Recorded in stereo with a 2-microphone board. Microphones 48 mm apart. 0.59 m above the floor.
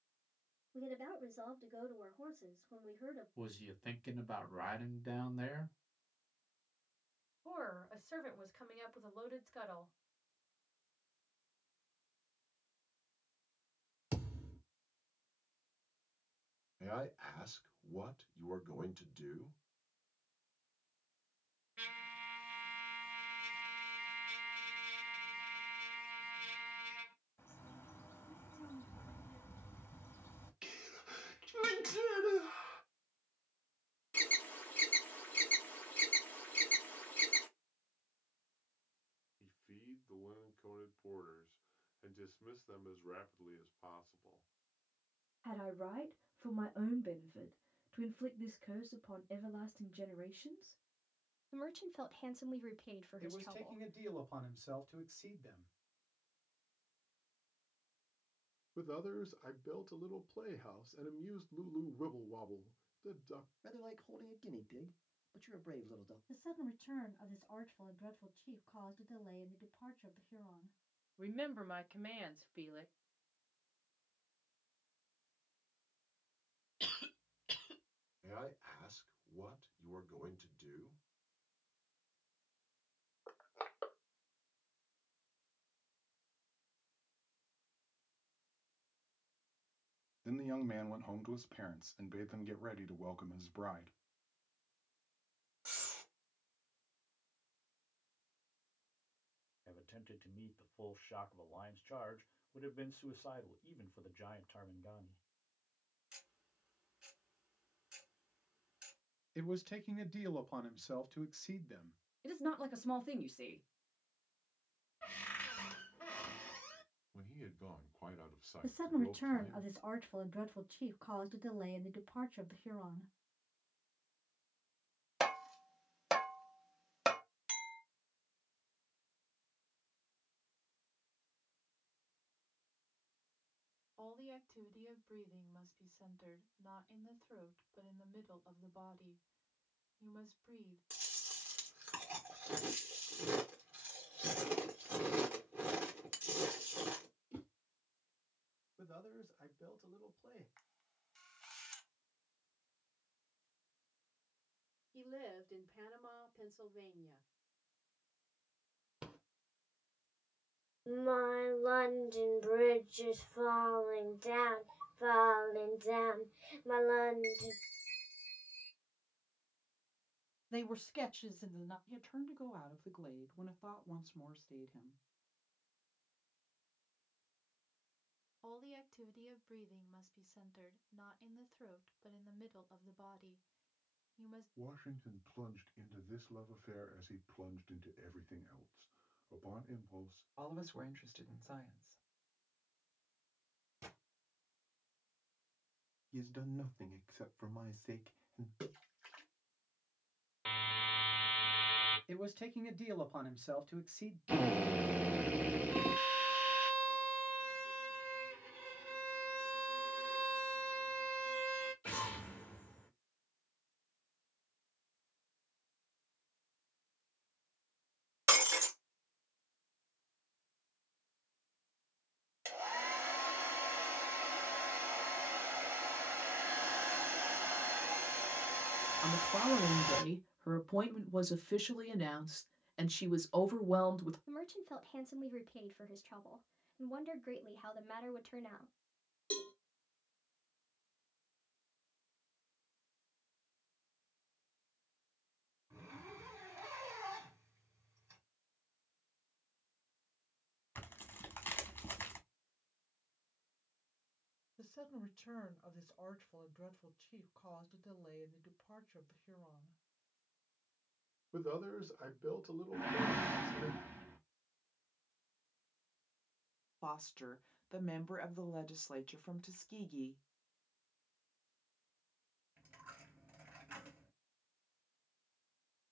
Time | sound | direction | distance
0.7 | a woman speaking | 60° right (ahead or behind) | 1.5 m
3.4 | a man speaking | 10° right (ahead or behind) | 1.4 m
7.5 | a woman speaking | 5° right (ahead or behind) | 1.5 m
14.1 | a thud | 40° right (ahead or behind) | 1.6 m
16.8 | a man speaking | 15° right (ahead or behind) | 1.4 m
21.8 | a trumpet | 35° right (ahead or behind) | 1.3 m
27.4 | a bird | 50° left (ahead or behind) | 0.9 m
30.6 | a sneeze | 15° right (ahead or behind) | 1.2 m
34.1 | an alarm | 35° left (ahead or behind) | 1.1 m
39.4 | a man speaking | 25° left (ahead or behind) | 1.0 m
45.4 | a woman speaking | 35° right (ahead or behind) | 1.0 m
51.5 | a woman speaking | 10° right (ahead or behind) | 0.6 m
53.2 | a man speaking | 60° right (ahead or behind) | 2.0 m
58.8 | a man speaking | 5° left (ahead or behind) | 0.6 m
63.6 | a man speaking | 5° left (ahead or behind) | 0.8 m
66.3 | a woman speaking | 25° left (ahead or behind) | 0.9 m
71.2 | a woman speaking | 30° right (ahead or behind) | 0.6 m
76.8 | a cough | 20° left (ahead or behind) | 1.0 m
78.2 | a man speaking | 55° right (ahead or behind) | 1.7 m
83.3 | crushing | 35° left (ahead or behind) | 0.7 m
90.2 | a man speaking | 15° right (ahead or behind) | 0.7 m
95.7 | breathing | 30° right (ahead or behind) | 1.5 m
99.7 | a man speaking | 40° left (ahead or behind) | 0.8 m
106.1 | ticking | 20° right (ahead or behind) | 1.7 m
109.3 | a man speaking | 5° right (ahead or behind) | 0.7 m
112.2 | a woman speaking | 20° right (ahead or behind) | 1.0 m
115.0 | a cupboard door | 25° left (ahead or behind) | 0.9 m
117.1 | a man speaking | 20° left (ahead or behind) | 1.0 m
118.6 | a woman speaking | 30° right (ahead or behind) | 0.9 m
125.2 | tapping | 5° right (ahead or behind) | 0.6 m
127.5 | a clink | 25° right (ahead or behind) | 0.8 m
134.0 | a woman speaking | 50° right (ahead or behind) | 2 m
140.9 | chewing | 40° right (ahead or behind) | 1.1 m
147.3 | a whoosh | 40° right (ahead or behind) | 1.3 m
148.8 | a man speaking | 50° right (ahead or behind) | 2.0 m
150.6 | a camera shutter | 10° left (ahead or behind) | 0.7 m
154.9 | a woman speaking | 45° right (ahead or behind) | 1.8 m
159.0 | a rattle | 20° right (ahead or behind) | 0.7 m
160.9 | singing | 25° right (ahead or behind) | 0.9 m
167.2 | a chime | 40° left (ahead or behind) | 1.1 m
170.5 | a man speaking | 25° left (ahead or behind) | 0.9 m
171.9 | a woman speaking | 20° left (ahead or behind) | 0.7 m
178.4 | a woman speaking | 5° right (ahead or behind) | 0.7 m
184.6 | a man speaking | 50° right (ahead or behind) | 1.1 m
190.4 | a woman speaking | 50° right (ahead or behind) | 2 m
193.8 | a gunshot | 75° right (ahead or behind) | 1.9 m
196.1 | a man speaking | 40° right (ahead or behind) | 1.2 m
198.6 | a splash | 25° right (ahead or behind) | 1.3 m
200.4 | a buzzer | centre (ahead or behind) | 1.1 m
202.1 | a man speaking | 25° right (ahead or behind) | 1.0 m
204.3 | a drill | 35° right (ahead or behind) | 1.0 m
205.7 | a violin | 45° right (ahead or behind) | 1.9 m
211.8 | an explosion | 25° left (ahead or behind) | 1.3 m
218.3 | breaking glass | 75° right (ahead or behind) | 1.4 m
222.4 | a hair dryer | 55° right (ahead or behind) | 1.1 m
229.0 | a woman speaking | centre (ahead or behind) | 0.9 m
234.3 | a woman speaking | 5° left (ahead or behind) | 0.7 m
239.3 | a cowbell | 25° left (ahead or behind) | 0.6 m
245.7 | a zipper | 70° right (ahead or behind) | 1.9 m
250.8 | tearing paper | 45° left (ahead or behind) | 0.7 m
254.6 | a woman speaking | 5° left (ahead or behind) | 0.8 m
261.3 | a man speaking | 35° right (ahead or behind) | 1.4 m
262.7 | a whoosh | 50° right (ahead or behind) | 1.1 m
266.8 | a woman speaking | 20° left (ahead or behind) | 0.7 m
272.6 | a dropped coin | 40° right (ahead or behind) | 1.7 m